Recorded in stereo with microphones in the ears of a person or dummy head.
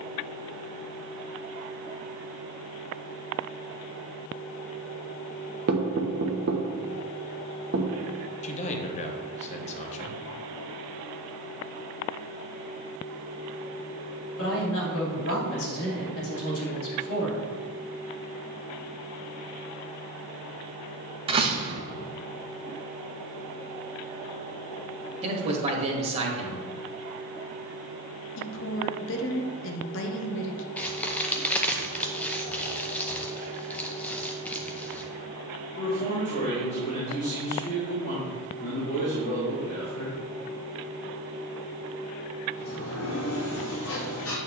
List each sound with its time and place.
5.7 s knocking: 45° right (ahead or behind), 0.9 m
8.4 s a man speaking: 35° left (ahead or behind), 1.0 m
14.4 s a woman speaking: 70° left (ahead or behind), 2.5 m
21.3 s a door slam: 30° right (ahead or behind), 0.8 m
25.2 s a man speaking: 30° right (ahead or behind), 1.6 m
28.4 s a woman speaking: 65° left (ahead or behind), 1.0 m
30.8 s a crack: 10° left (ahead or behind), 0.7 m
35.8 s a man speaking: 35° left (ahead or behind), 2.5 m
42.5 s a sliding door: 65° left (ahead or behind), 1.1 m